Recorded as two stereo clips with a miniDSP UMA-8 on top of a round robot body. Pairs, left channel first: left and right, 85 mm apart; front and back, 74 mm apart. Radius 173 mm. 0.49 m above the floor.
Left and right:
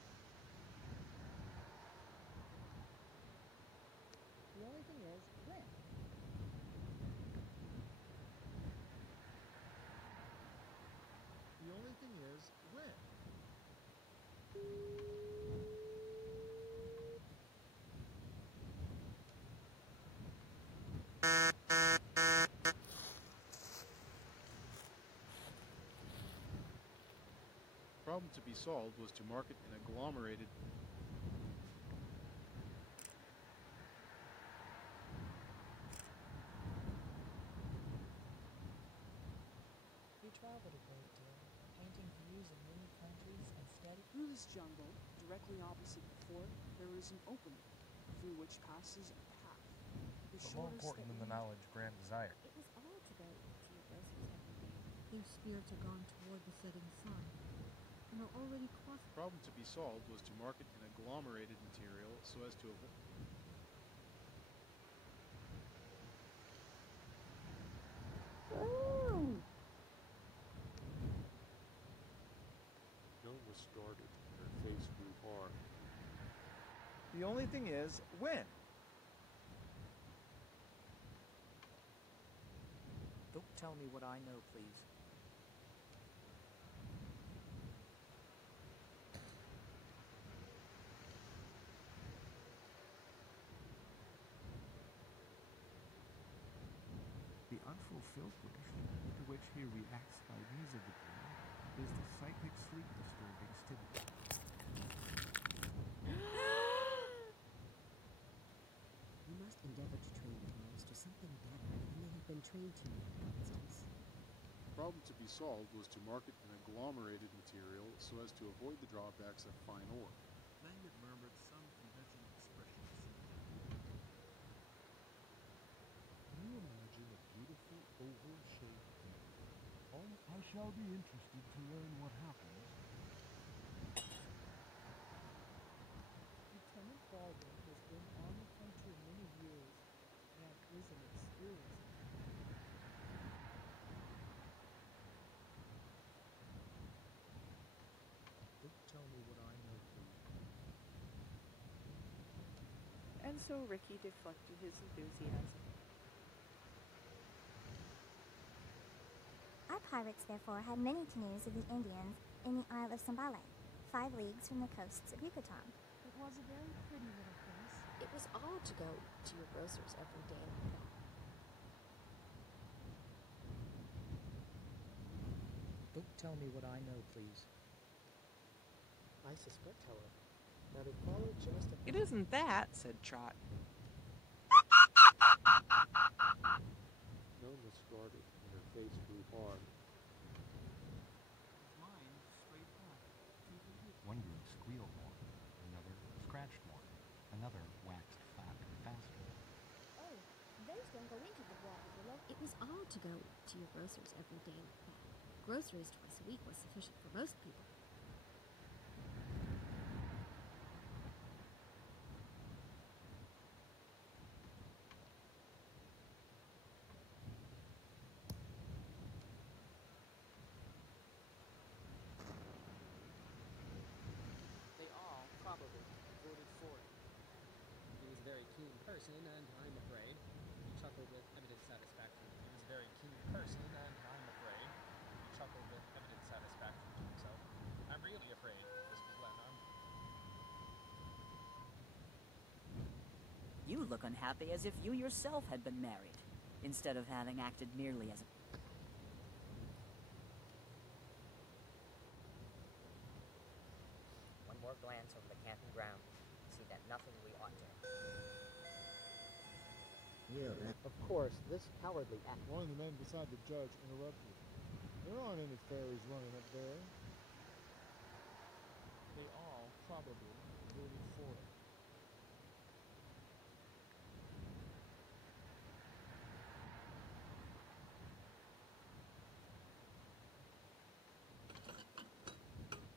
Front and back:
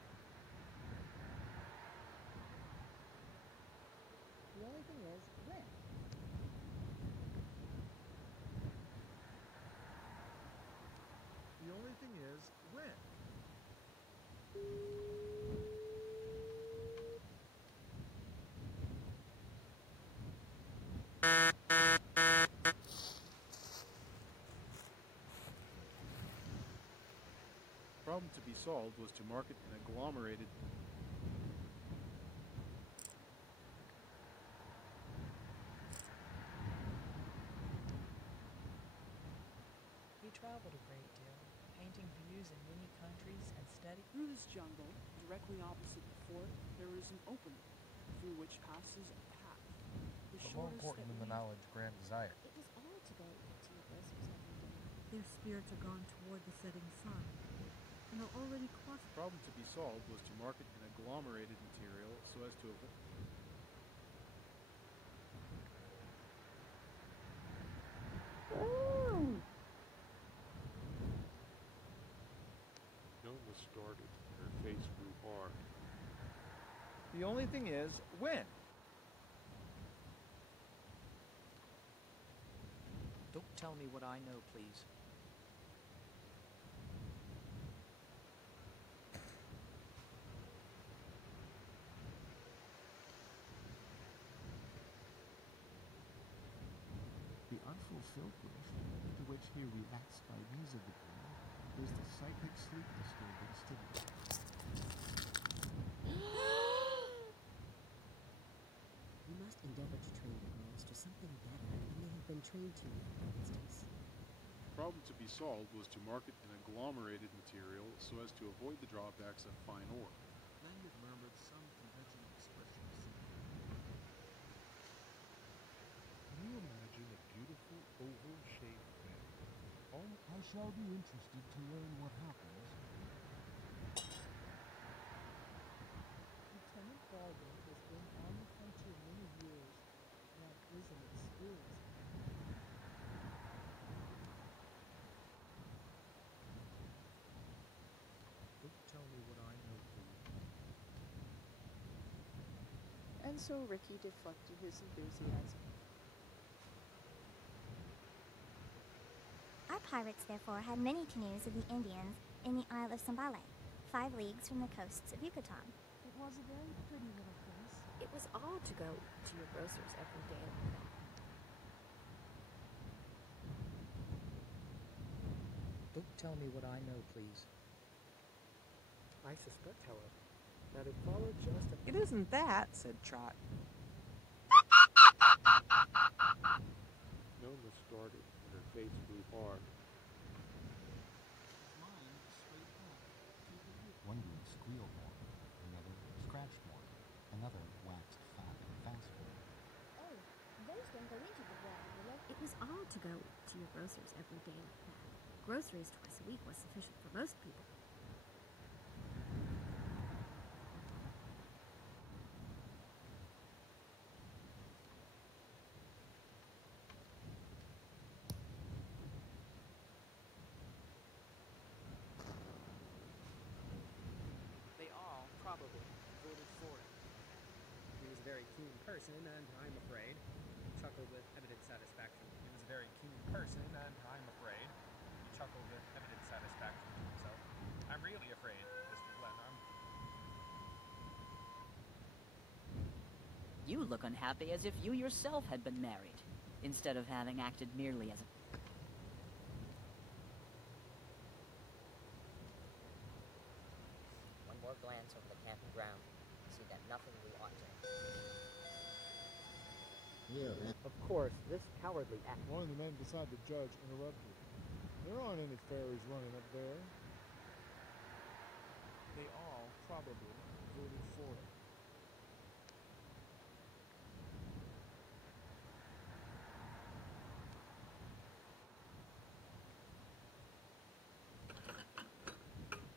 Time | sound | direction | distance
4.5 | a woman speaking | 140° right | ?
11.6 | a woman speaking | 125° right | ?
14.6 | an alarm | 60° right | ?
21.2 | an alarm | 55° right | ?
22.8 | footsteps | 15° left | ?
28.1 | a man speaking | 155° left | ?
33.0 | a camera shutter | 165° right | ?
40.2 | a woman speaking | 85° right | ?
44.1 | a woman speaking | 125° left | ?
50.4 | a man speaking | 35° left | ?
52.4 | a woman speaking | 20° right | ?
55.1 | a woman speaking | 120° right | ?
59.2 | a man speaking | 160° left | ?
68.5 | a cat meowing | 135° right | ?
73.2 | a man speaking | 110° left | ?
77.1 | a woman speaking | 50° left | ?
83.3 | a woman speaking | 95° left | ?
89.1 | a gunshot | 50° right | ?
97.5 | a man speaking | 30° left | ?
103.9 | tearing paper | 20° left | ?
106.0 | a gasp | 160° left | ?
109.2 | a woman speaking | 140° right | ?
114.8 | a man speaking | 70° left | ?
120.6 | a man speaking | 150° right | ?
126.3 | a man speaking | 70° right | ?
130.3 | a man speaking | 160° right | ?
134.0 | breaking glass | 20° left | ?
136.5 | a woman speaking | 25° left | ?
148.6 | a woman speaking | 50° left | ?
153.2 | a woman speaking | 25° left | ?
159.7 | a woman speaking | 100° left | ?
166.0 | a woman speaking | 35° right | ?
168.0 | a woman speaking | 115° left | ?
175.9 | a woman speaking | 40° right | ?
179.2 | a man speaking | 120° right | ?
181.9 | a woman speaking | 170° left | ?
184.5 | a scream | 50° left | ?
187.4 | a man speaking | 65° right | ?
191.6 | a man speaking | 160° right | ?
194.0 | a man speaking | 10° left | ?
200.0 | a woman speaking | 5° left | ?
202.3 | a woman speaking | 60° left | ?
218.3 | a thud | 145° right | ?
222.2 | an explosion | 35° right | ?
224.8 | a man speaking | 60° left | ?
228.0 | a man speaking | 60° right | ?
232.4 | a man speaking | 60° right | ?
238.6 | a flute | 55° left | ?
243.7 | a man speaking | 125° right | ?
248.3 | a bird | 50° right | ?
254.4 | a man speaking | 145° left | ?
257.8 | a doorbell | 30° right | ?
260.8 | a man speaking | 120° left | ?
262.5 | a man speaking | 45° right | ?
269.1 | a man speaking | 55° right | ?
281.5 | dishes clattering | 110° right | ?